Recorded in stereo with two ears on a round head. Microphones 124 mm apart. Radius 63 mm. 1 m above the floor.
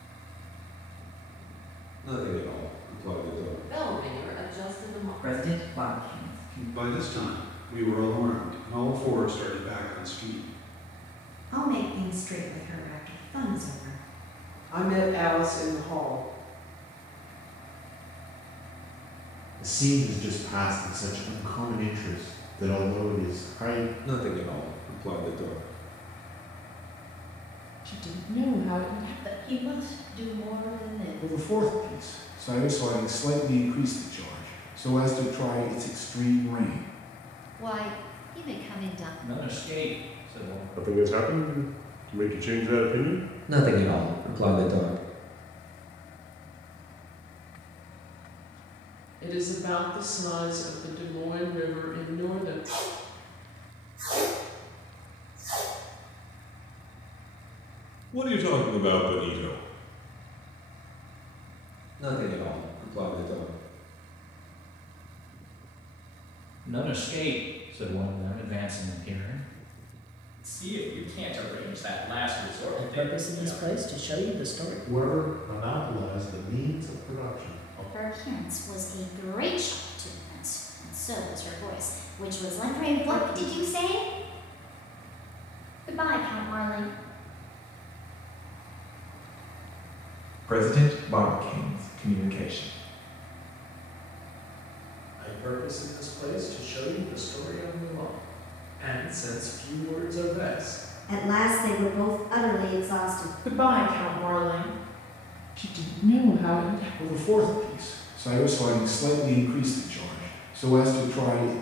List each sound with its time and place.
2.0 s a man speaking: 25° right (ahead or behind), 1.6 m
3.5 s a woman speaking: 15° right (ahead or behind), 1.6 m
5.2 s a man speaking: 45° right (ahead or behind), 1.9 m
6.7 s a man speaking: 70° right (ahead or behind), 1.5 m
11.5 s a woman speaking: 80° right, 0.8 m
14.7 s a woman speaking: 15° right (ahead or behind), 1.5 m
19.6 s a man speaking: 20° right (ahead or behind), 0.6 m
24.0 s a man speaking: centre (ahead or behind), 1.0 m
27.9 s a woman speaking: 30° left (ahead or behind), 0.7 m
29.2 s a woman speaking: 10° right (ahead or behind), 1.4 m
31.2 s a man speaking: 25° left (ahead or behind), 0.9 m
37.6 s a woman speaking: 5° left (ahead or behind), 0.5 m
39.2 s a man speaking: 30° right (ahead or behind), 1.5 m
40.8 s a man speaking: 25° right (ahead or behind), 0.5 m
43.5 s a man speaking: 70° right (ahead or behind), 0.7 m
49.2 s a woman speaking: 65° left (ahead or behind), 1.0 m
52.6 s tape being pulled: 40° right (ahead or behind), 0.6 m
58.1 s a man speaking: 45° left (ahead or behind), 0.6 m
62.0 s a man speaking: 30° right (ahead or behind), 1.4 m
66.7 s a man speaking: 45° right (ahead or behind), 1.0 m
70.4 s a man speaking: 30° right (ahead or behind), 1.5 m
72.8 s a man speaking: 30° right (ahead or behind), 0.5 m
74.8 s a man speaking: 35° right (ahead or behind), 1.6 m
77.9 s a woman speaking: 25° left (ahead or behind), 0.7 m
82.6 s a woman speaking: 5° left (ahead or behind), 1.0 m
85.9 s a woman speaking: 10° left (ahead or behind), 1.1 m
90.5 s a man speaking: 5° left (ahead or behind), 1.4 m
95.2 s a man speaking: 20° right (ahead or behind), 1.9 m
101.1 s a woman speaking: 35° left (ahead or behind), 0.9 m
103.5 s a woman speaking: 30° right (ahead or behind), 1.1 m
105.6 s a woman speaking: 50° left (ahead or behind), 1.5 m
107.0 s a man speaking: 15° left (ahead or behind), 1.0 m